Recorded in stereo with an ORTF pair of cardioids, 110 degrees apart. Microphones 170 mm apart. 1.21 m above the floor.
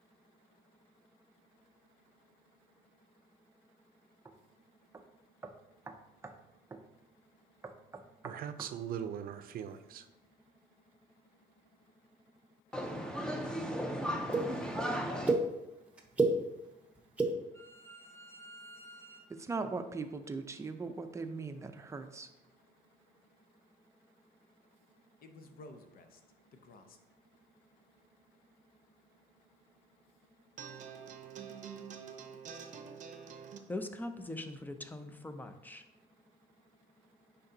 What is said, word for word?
Perhaps a little in our feelings. It's not what people do to you, but what they mean that hurts. It was Rosebreast, the grasp. Those compositions would atone for much.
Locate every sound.
4.2 s knocking: 15° right, 0.5 m
8.2 s a man speaking: 60° right, 0.6 m
12.7 s a bird: 5° left, 0.8 m
14.3 s a pop: 5° right, 1.0 m
17.5 s a violin: 15° left, 0.9 m
19.3 s a woman speaking: 15° right, 0.6 m
25.2 s a man speaking: 60° left, 0.9 m
30.6 s a guitar: 45° right, 0.7 m
33.7 s a woman speaking: 10° left, 0.6 m